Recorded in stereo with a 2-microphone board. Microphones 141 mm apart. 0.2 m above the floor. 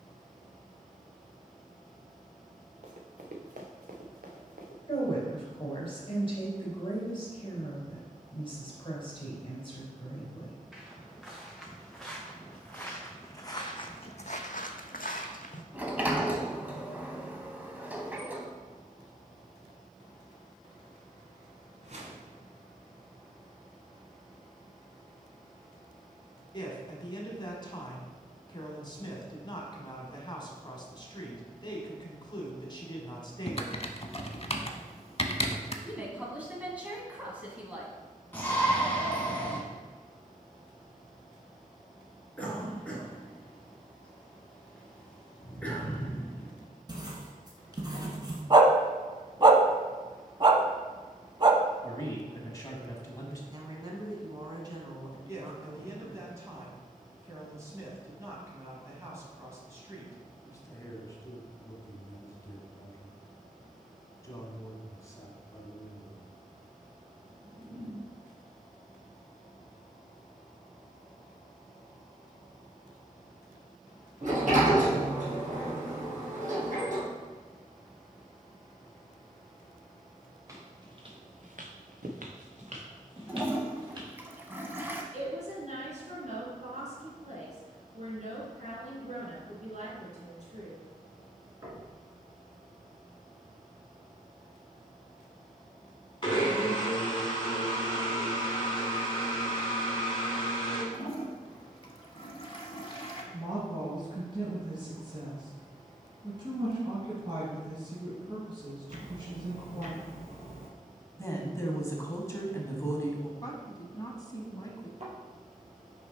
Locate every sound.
2.8 s running footsteps: 55° right (ahead or behind), 1.4 m; by 4.8 s 70° right (ahead or behind), 1.6 m
4.9 s a woman speaking: 40° left (ahead or behind), 2.5 m
10.7 s footsteps: 5° right (ahead or behind), 2 m; by 15.6 s 65° left (ahead or behind), 0.8 m
15.7 s a sliding door: 10° right (ahead or behind), 0.9 m
21.8 s a whoosh: 55° right (ahead or behind), 1.0 m
26.5 s a man speaking: 30° left (ahead or behind), 1.2 m
33.5 s typing on a keyboard: 45° left (ahead or behind), 0.5 m
35.9 s a woman speaking: 10° right (ahead or behind), 1.5 m
38.3 s a shout: 15° left (ahead or behind), 1.8 m
42.4 s a cough: 10° left (ahead or behind), 2.5 m
46.9 s writing: 30° right (ahead or behind), 1.3 m
48.5 s a dog barking: 30° right (ahead or behind), 0.6 m
51.8 s a man speaking: 25° left (ahead or behind), 1.0 m
53.5 s a woman speaking: 30° right (ahead or behind), 1.3 m
55.3 s a man speaking: 20° right (ahead or behind), 1.7 m
60.4 s a man speaking: 25° left (ahead or behind), 1.1 m
67.2 s a whoosh: centre (ahead or behind), 1.8 m
74.2 s a sliding door: 65° right (ahead or behind), 2.5 m
80.5 s footsteps: 20° right (ahead or behind), 1.8 m; by 84.1 s 30° right (ahead or behind), 3 m
83.3 s a toilet flushing: 15° right (ahead or behind), 0.8 m
85.1 s a woman speaking: 60° right (ahead or behind), 2 m
91.6 s knocking: 25° right (ahead or behind), 2 m
96.2 s a blender: 35° left (ahead or behind), 1.6 m
100.9 s a toilet flushing: 40° left (ahead or behind), 0.8 m
103.3 s a woman speaking: 35° right (ahead or behind), 1.6 m
108.9 s ticking: 60° right (ahead or behind), 1.0 m
111.2 s a woman speaking: 20° left (ahead or behind), 1.0 m
113.4 s a woman speaking: 25° left (ahead or behind), 1.1 m
115.0 s a thud: 50° right (ahead or behind), 2.5 m